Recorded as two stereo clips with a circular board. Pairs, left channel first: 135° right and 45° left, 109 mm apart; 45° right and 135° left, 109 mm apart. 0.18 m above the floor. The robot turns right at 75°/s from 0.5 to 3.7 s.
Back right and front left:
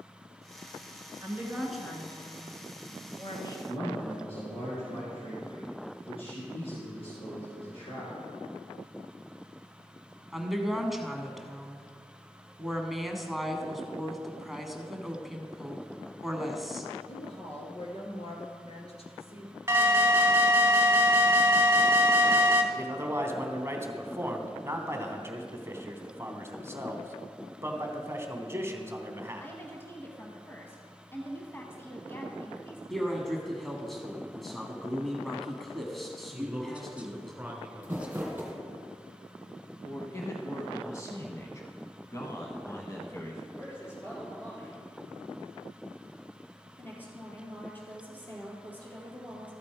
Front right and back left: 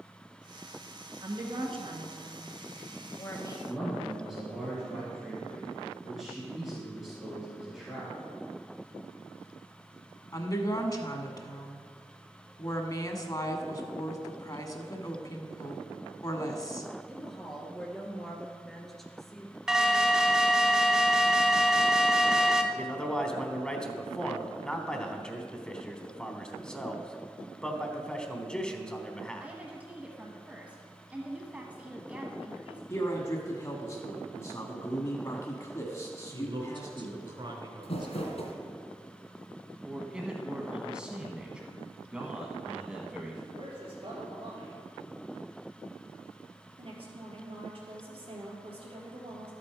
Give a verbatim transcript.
Underground transit, or a London has a large white freight fleet, which she easily disposed of the travel. Underground Chinatown, where a man's life was worth the price of an opium pope, or less. Hall, where young Margaret managed to succeed. Yet otherwise, when the rites are performed, not by the hunters, the fishers, the farmers themselves, but by professional magicians on their behalf. I have entertained it from the first, and the new facts that you have gathered increase. Here I drifted helplessly and saw the gloomy rocky cliffs you looked through the crime of or if it were of the same nature, God wanted that very. Where's this bottle belong? The next morning, large boats of sail posted over the walls.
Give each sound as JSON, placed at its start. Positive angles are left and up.
{"t": 1.2, "sound": "a woman speaking", "azimuth_deg": 95, "distance_m": 2.5}
{"t": 3.7, "sound": "a man speaking", "azimuth_deg": -140, "distance_m": 3.5}
{"t": 10.3, "sound": "a woman speaking", "azimuth_deg": -45, "distance_m": 1.2}
{"t": 17.1, "sound": "a woman speaking", "azimuth_deg": -130, "distance_m": 2.5}
{"t": 19.7, "sound": "an alarm", "azimuth_deg": 60, "distance_m": 1.1}
{"t": 22.7, "sound": "a man speaking", "azimuth_deg": 30, "distance_m": 1.1}
{"t": 29.4, "sound": "a woman speaking", "azimuth_deg": -170, "distance_m": 1.0}
{"t": 32.9, "sound": "a man speaking", "azimuth_deg": -50, "distance_m": 1.2}
{"t": 36.3, "sound": "a man speaking", "azimuth_deg": 120, "distance_m": 1.9}
{"t": 37.8, "sound": "crumpling", "azimuth_deg": -30, "distance_m": 2.5}
{"t": 39.9, "sound": "a man speaking", "azimuth_deg": -155, "distance_m": 1.1}
{"t": 43.5, "sound": "a man speaking", "azimuth_deg": 160, "distance_m": 4.5}
{"t": 46.8, "sound": "a woman speaking", "azimuth_deg": 155, "distance_m": 3.5}